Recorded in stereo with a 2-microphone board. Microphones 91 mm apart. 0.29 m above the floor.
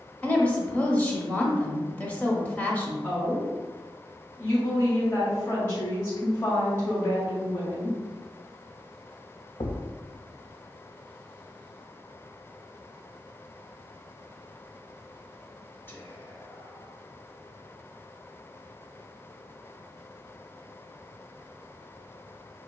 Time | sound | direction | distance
0.2 | a woman speaking | 15° left (ahead or behind) | 0.9 m
3.0 | a woman speaking | 25° left (ahead or behind) | 1.6 m
9.6 | a thud | 70° left (ahead or behind) | 0.8 m
15.9 | whispering | 25° left (ahead or behind) | 0.9 m